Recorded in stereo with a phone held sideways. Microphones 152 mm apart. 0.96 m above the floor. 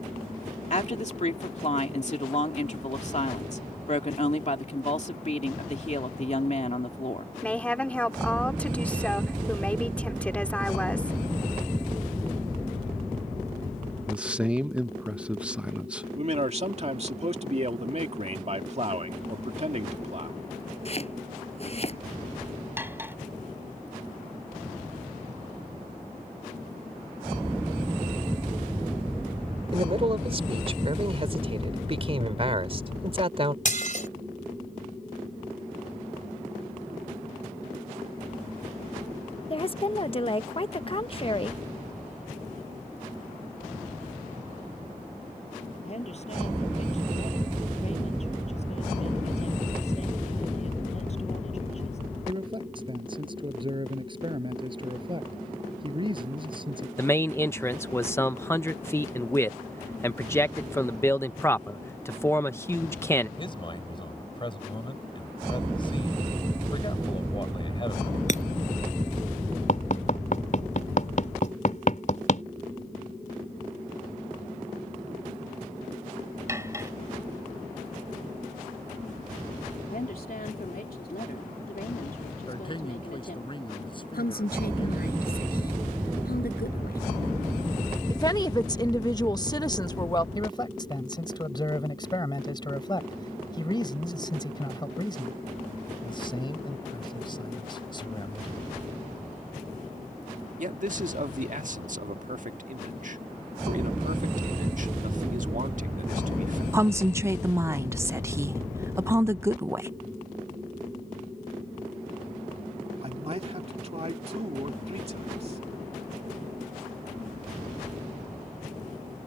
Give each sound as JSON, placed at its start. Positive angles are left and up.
{"t": 0.7, "sound": "a woman speaking", "side_deg": 50}
{"t": 7.4, "sound": "a woman speaking", "side_deg": 10}
{"t": 14.1, "sound": "a man speaking", "side_deg": -5}
{"t": 16.1, "sound": "a man speaking", "side_deg": -45}
{"t": 20.9, "sound": "chopping", "side_deg": 45}
{"t": 22.8, "sound": "cutlery clinking", "side_deg": -15}
{"t": 29.7, "sound": "a man speaking", "side_deg": -40}
{"t": 33.6, "sound": "dishes clattering", "side_deg": 60}
{"t": 39.5, "sound": "a woman speaking", "side_deg": 35}
{"t": 45.9, "sound": "a woman speaking", "side_deg": 45}
{"t": 52.3, "sound": "a man speaking", "side_deg": -30}
{"t": 57.0, "sound": "a man speaking", "side_deg": 15}
{"t": 63.4, "sound": "a man speaking", "side_deg": 35}
{"t": 68.3, "sound": "breaking glass", "side_deg": 55}
{"t": 69.7, "sound": "tapping", "side_deg": 55}
{"t": 76.5, "sound": "cutlery clinking", "side_deg": -20}
{"t": 79.9, "sound": "a woman speaking", "side_deg": 75}
{"t": 82.5, "sound": "a man speaking", "side_deg": 35}
{"t": 84.1, "sound": "a woman speaking", "side_deg": 80}
{"t": 88.1, "sound": "a woman speaking", "side_deg": 25}
{"t": 90.3, "sound": "a man speaking", "side_deg": 30}
{"t": 96.0, "sound": "a man speaking", "side_deg": 30}
{"t": 100.6, "sound": "a man speaking", "side_deg": -55}
{"t": 106.7, "sound": "a woman speaking", "side_deg": -20}
{"t": 113.0, "sound": "a man speaking", "side_deg": -40}